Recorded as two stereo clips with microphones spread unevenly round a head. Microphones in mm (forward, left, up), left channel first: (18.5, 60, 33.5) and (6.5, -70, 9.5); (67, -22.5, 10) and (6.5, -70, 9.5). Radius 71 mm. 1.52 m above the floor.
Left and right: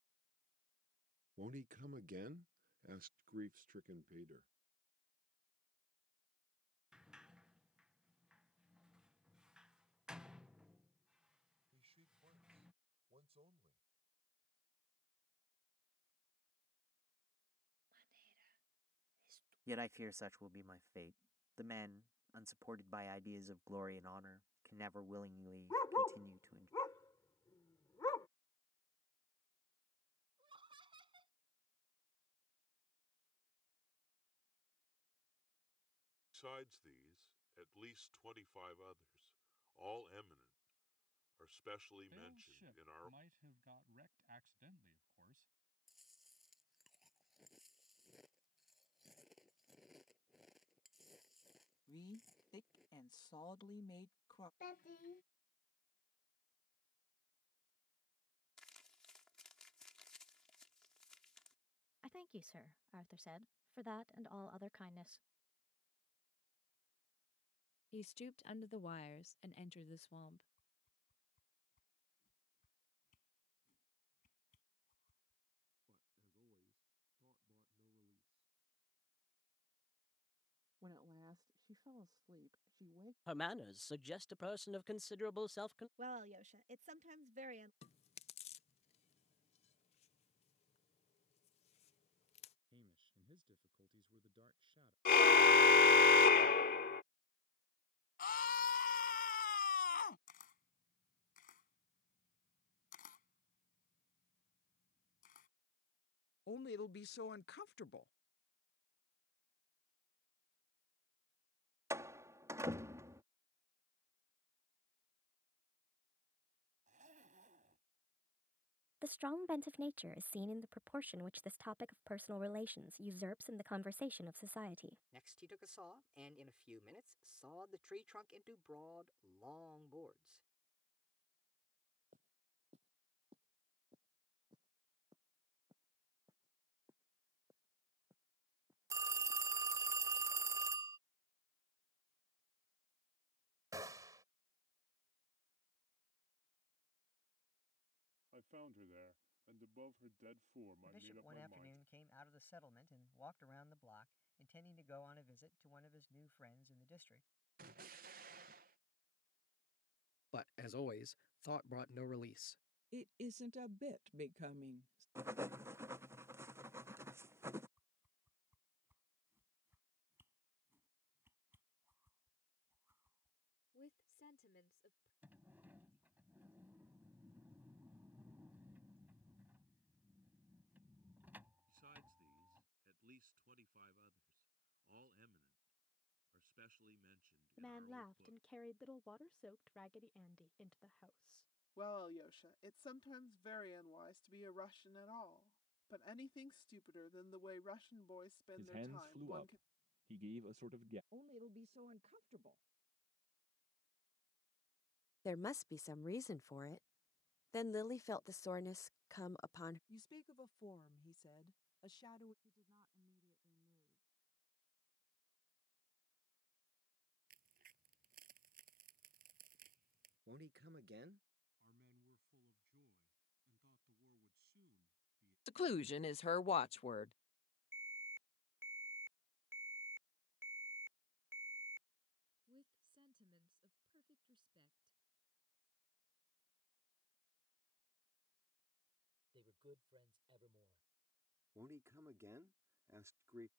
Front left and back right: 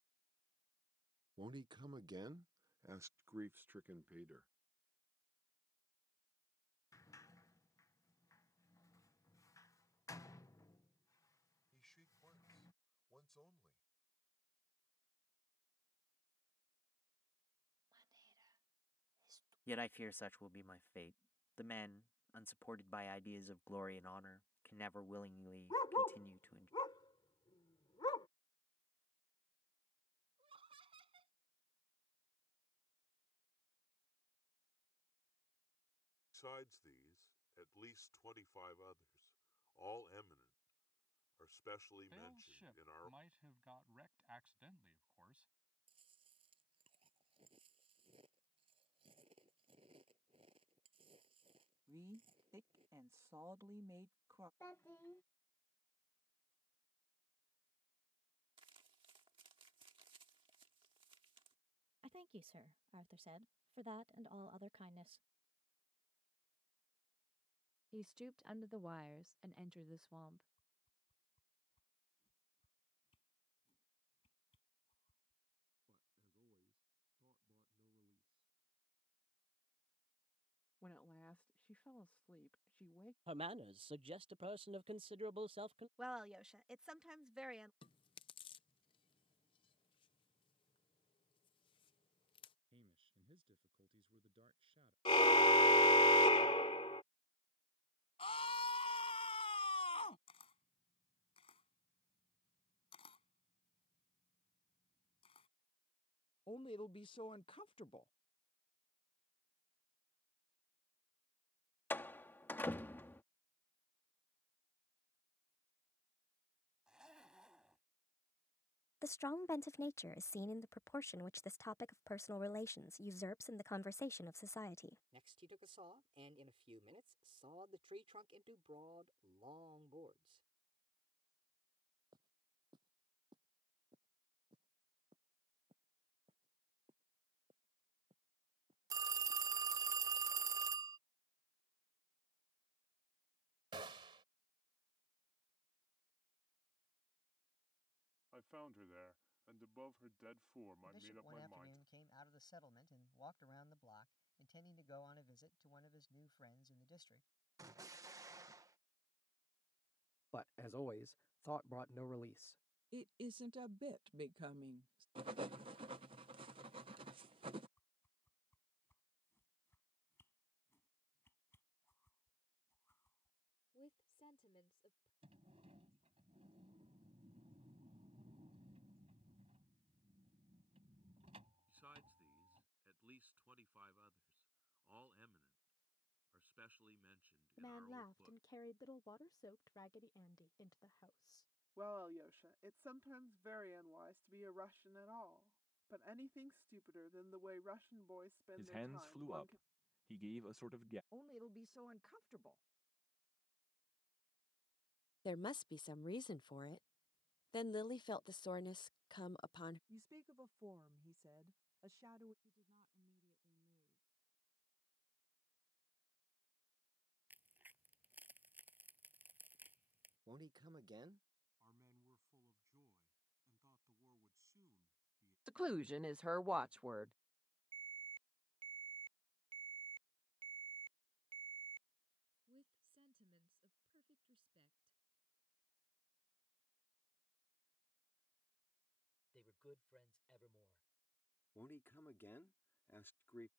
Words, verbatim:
"Won't he come again?" asked grief-stricken Peter. He shrieked once, once only. Yet I fear such will be my fate. The men, unsupported by ideas of glory and honor, can never willingly continue to enjoy. Besides these, at least twenty-five others, all eminent, are specially Bale's mentioned ship in our... might have got wrecked accidentally, of course. Three thick and solidly made crop. Daddy. I thank you, sir, Arthur said, for that and all other kindness. He stooped under the wires and entered the swamp. But, as always, thought brought no release. When at last she fell asleep, she waked... Her manners suggest a person of considerable self-control. Well, Alyosha, it's sometimes very un... Hamish and his difficulties were the dark shadow. Only it'll be so uncomfortable. The strong bent of nature is seen in the proportion which this topic of personal relations usurps in the conversation of society. Next he took a saw, and in a few minutes sawed the tree trunk into broad, long boards. I found her there, and above her dead form I made up my mind. The bishop one afternoon came out of the settlement and walked around the block, intending to go on a visit to one of his new friends in the district. But, as always, thought brought no release. It isn't a bit becoming. With sentiments of... Besides these, at least twenty-five others, all eminent, are specially mentioned in our old book. The man laughed and carried little water-soaked Raggedy Andy into the house. Well, Alyosha, it's sometimes very unwise to be a Russian at all, but anything stupider than the way Russian boys spend His their time... His hands flew up. Can... He gave a sort of gasp. Only it'll be so uncomfortable. There must be some reason for it. Then Lily felt the soreness come upon her. You speak of a form, he said. A shadow. He did not immediately move. Won't he come again? Our men were full of joy and thought the war would soon be... Seclusion is her watchword. With sentiments of perfect respect. They were good friends evermore. Won't he come again? Asked Grief.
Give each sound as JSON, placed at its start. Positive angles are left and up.
{"t": 1.4, "sound": "a man speaking", "azimuth_deg": -130}
{"t": 6.9, "sound": "a sliding door", "azimuth_deg": -10}
{"t": 11.7, "sound": "a man speaking", "azimuth_deg": -45}
{"t": 17.9, "sound": "whispering", "azimuth_deg": -105}
{"t": 19.7, "sound": "a man speaking", "azimuth_deg": -25}
{"t": 25.7, "sound": "a dog barking", "azimuth_deg": 25}
{"t": 30.4, "sound": "laughter", "azimuth_deg": -155}
{"t": 36.3, "sound": "a man speaking", "azimuth_deg": -10}
{"t": 42.1, "sound": "a man speaking", "azimuth_deg": -70}
{"t": 45.9, "sound": "chewing", "azimuth_deg": 175}
{"t": 51.9, "sound": "a woman speaking", "azimuth_deg": 150}
{"t": 54.6, "sound": "a child speaking", "azimuth_deg": 115}
{"t": 58.6, "sound": "crumpling", "azimuth_deg": 165}
{"t": 62.0, "sound": "a woman speaking", "azimuth_deg": 180}
{"t": 67.9, "sound": "a woman speaking", "azimuth_deg": 130}
{"t": 70.6, "sound": "a whoosh", "azimuth_deg": 60}
{"t": 75.9, "sound": "a man speaking", "azimuth_deg": -150}
{"t": 80.8, "sound": "a woman speaking", "azimuth_deg": -30}
{"t": 83.3, "sound": "a man speaking", "azimuth_deg": 170}
{"t": 86.0, "sound": "a woman speaking", "azimuth_deg": -60}
{"t": 87.8, "sound": "chewing", "azimuth_deg": 45}
{"t": 92.7, "sound": "a man speaking", "azimuth_deg": -155}
{"t": 95.0, "sound": "a car horn", "azimuth_deg": 75}
{"t": 98.2, "sound": "a scream", "azimuth_deg": 65}
{"t": 100.3, "sound": "a camera shutter", "azimuth_deg": 60}
{"t": 106.5, "sound": "a woman speaking", "azimuth_deg": 85}
{"t": 111.9, "sound": "a door slam", "azimuth_deg": -20}
{"t": 116.9, "sound": "a zipper", "azimuth_deg": -60}
{"t": 119.0, "sound": "a woman speaking", "azimuth_deg": -15}
{"t": 125.1, "sound": "a man speaking", "azimuth_deg": 180}
{"t": 132.1, "sound": "footsteps", "azimuth_deg": -135}
{"t": 138.9, "sound": "a phone ringing", "azimuth_deg": -170}
{"t": 143.7, "sound": "a gunshot", "azimuth_deg": -170}
{"t": 148.3, "sound": "a man speaking", "azimuth_deg": -60}
{"t": 150.8, "sound": "a man speaking", "azimuth_deg": 10}
{"t": 157.6, "sound": "an explosion", "azimuth_deg": -100}
{"t": 160.3, "sound": "a man speaking", "azimuth_deg": 110}
{"t": 162.9, "sound": "a woman speaking", "azimuth_deg": -140}
{"t": 165.2, "sound": "writing", "azimuth_deg": -170}
{"t": 167.8, "sound": "a whoosh", "azimuth_deg": -20}
{"t": 173.7, "sound": "a woman speaking", "azimuth_deg": 70}
{"t": 175.2, "sound": "a sliding door", "azimuth_deg": -175}
{"t": 181.7, "sound": "a man speaking", "azimuth_deg": -75}
{"t": 187.6, "sound": "a woman speaking", "azimuth_deg": 0}
{"t": 191.8, "sound": "a woman speaking", "azimuth_deg": 145}
{"t": 198.6, "sound": "a man speaking", "azimuth_deg": -55}
{"t": 201.1, "sound": "a woman speaking", "azimuth_deg": -55}
{"t": 205.2, "sound": "a woman speaking", "azimuth_deg": 20}
{"t": 209.9, "sound": "a woman speaking", "azimuth_deg": 145}
{"t": 212.4, "sound": "a woman speaking", "azimuth_deg": -160}
{"t": 217.3, "sound": "a crack", "azimuth_deg": -75}
{"t": 220.3, "sound": "a man speaking", "azimuth_deg": -115}
{"t": 221.6, "sound": "a man speaking", "azimuth_deg": -95}
{"t": 225.5, "sound": "a woman speaking", "azimuth_deg": 135}
{"t": 227.7, "sound": "an alarm", "azimuth_deg": -170}
{"t": 232.5, "sound": "a woman speaking", "azimuth_deg": -155}
{"t": 239.3, "sound": "a man speaking", "azimuth_deg": -40}
{"t": 241.6, "sound": "a man speaking", "azimuth_deg": -25}